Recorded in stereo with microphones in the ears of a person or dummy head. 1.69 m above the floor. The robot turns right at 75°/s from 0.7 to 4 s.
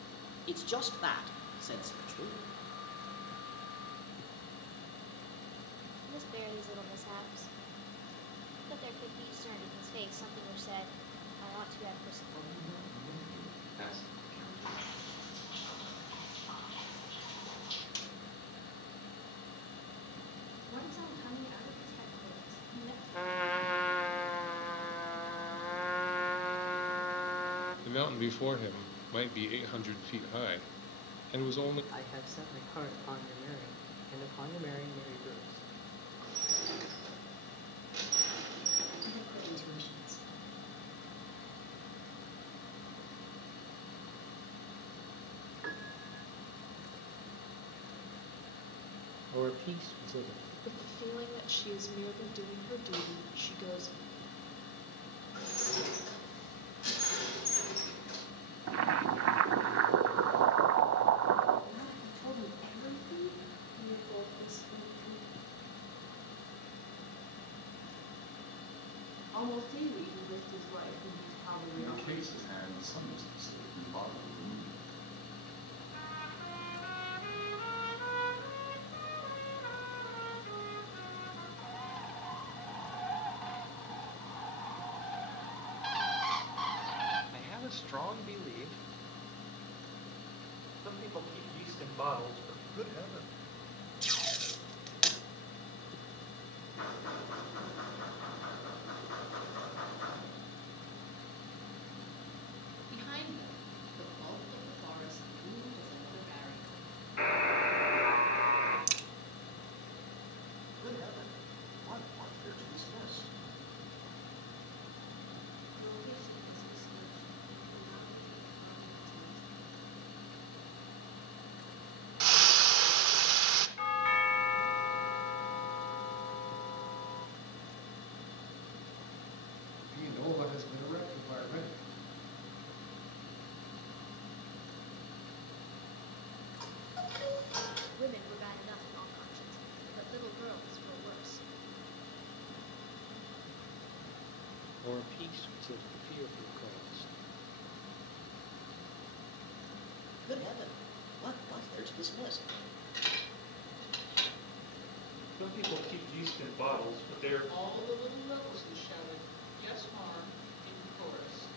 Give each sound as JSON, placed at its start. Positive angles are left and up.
{"t": 0.5, "sound": "a man speaking", "side_deg": 30, "distance_m": 0.7}
{"t": 6.1, "sound": "a woman speaking", "side_deg": -25, "distance_m": 0.9}
{"t": 12.3, "sound": "a man speaking", "side_deg": 5, "distance_m": 6.0}
{"t": 14.6, "sound": "dripping", "side_deg": 25, "distance_m": 1.1}
{"t": 17.9, "sound": "a snare drum", "side_deg": 25, "distance_m": 1.9}
{"t": 20.7, "sound": "a woman speaking", "side_deg": 60, "distance_m": 3.0}
{"t": 23.1, "sound": "a trumpet", "side_deg": 10, "distance_m": 0.8}
{"t": 27.9, "sound": "a man speaking", "side_deg": 35, "distance_m": 0.6}
{"t": 31.9, "sound": "a man speaking", "side_deg": 10, "distance_m": 1.0}
{"t": 36.2, "sound": "dishes clattering", "side_deg": -25, "distance_m": 1.5}
{"t": 39.0, "sound": "a woman speaking", "side_deg": 65, "distance_m": 3.5}
{"t": 45.6, "sound": "a piano", "side_deg": -60, "distance_m": 1.2}
{"t": 49.3, "sound": "a man speaking", "side_deg": -70, "distance_m": 0.6}
{"t": 50.6, "sound": "a woman speaking", "side_deg": 25, "distance_m": 1.2}
{"t": 52.9, "sound": "a snare drum", "side_deg": -25, "distance_m": 3.5}
{"t": 55.3, "sound": "dishes clattering", "side_deg": 60, "distance_m": 3.5}
{"t": 58.7, "sound": "boiling", "side_deg": -70, "distance_m": 0.5}
{"t": 61.7, "sound": "a woman speaking", "side_deg": 55, "distance_m": 1.2}
{"t": 69.3, "sound": "a woman speaking", "side_deg": 75, "distance_m": 2.5}
{"t": 71.8, "sound": "a man speaking", "side_deg": 20, "distance_m": 2.5}
{"t": 75.9, "sound": "a trumpet", "side_deg": 45, "distance_m": 2.5}
{"t": 81.6, "sound": "a bird", "side_deg": 0, "distance_m": 0.9}
{"t": 87.3, "sound": "a man speaking", "side_deg": 5, "distance_m": 0.7}
{"t": 90.8, "sound": "a man speaking", "side_deg": 5, "distance_m": 4.0}
{"t": 92.7, "sound": "a man speaking", "side_deg": 0, "distance_m": 0.7}
{"t": 94.0, "sound": "tape being pulled", "side_deg": 5, "distance_m": 1.0}
{"t": 96.8, "sound": "knocking", "side_deg": 70, "distance_m": 2.5}
{"t": 102.9, "sound": "a woman speaking", "side_deg": 10, "distance_m": 4.0}
{"t": 107.2, "sound": "a buzzer", "side_deg": 50, "distance_m": 3.5}
{"t": 108.9, "sound": "a crack", "side_deg": -85, "distance_m": 0.8}
{"t": 110.8, "sound": "a man speaking", "side_deg": -10, "distance_m": 3.5}
{"t": 115.8, "sound": "a woman speaking", "side_deg": 75, "distance_m": 3.5}
{"t": 122.2, "sound": "a splash", "side_deg": -80, "distance_m": 0.6}
{"t": 123.8, "sound": "a doorbell", "side_deg": 45, "distance_m": 0.9}
{"t": 129.8, "sound": "a man speaking", "side_deg": 55, "distance_m": 1.7}
{"t": 136.6, "sound": "a chime", "side_deg": 10, "distance_m": 2.5}
{"t": 138.0, "sound": "a woman speaking", "side_deg": -75, "distance_m": 0.9}
{"t": 144.8, "sound": "a man speaking", "side_deg": 45, "distance_m": 0.7}
{"t": 150.2, "sound": "a man speaking", "side_deg": 35, "distance_m": 2.0}
{"t": 152.5, "sound": "a dropped coin", "side_deg": 20, "distance_m": 4.0}
{"t": 155.4, "sound": "a man speaking", "side_deg": 55, "distance_m": 4.5}
{"t": 157.5, "sound": "a woman speaking", "side_deg": 55, "distance_m": 5.0}